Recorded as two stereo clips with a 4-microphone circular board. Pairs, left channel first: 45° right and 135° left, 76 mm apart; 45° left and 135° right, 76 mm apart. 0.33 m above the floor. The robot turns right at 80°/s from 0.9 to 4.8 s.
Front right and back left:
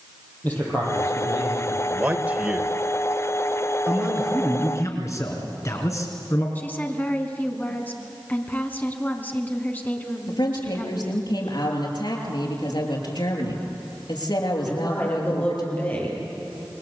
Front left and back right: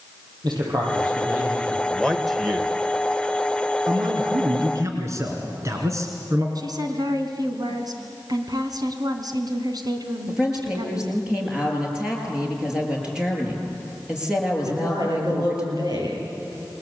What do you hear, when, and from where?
0.4 s a man speaking: 110° right, 9.5 m; by 1.8 s 40° right, 9.5 m
1.9 s a man speaking: 95° left, 1.3 m; by 2.7 s 165° left, 1.3 m
3.9 s a man speaking: 165° right, 3.5 m; by 6.5 s 90° right, 3.5 m
6.5 s a woman speaking: 110° right, 2.5 m
10.3 s a woman speaking: 55° right, 6 m
14.7 s a woman speaking: 110° right, 9 m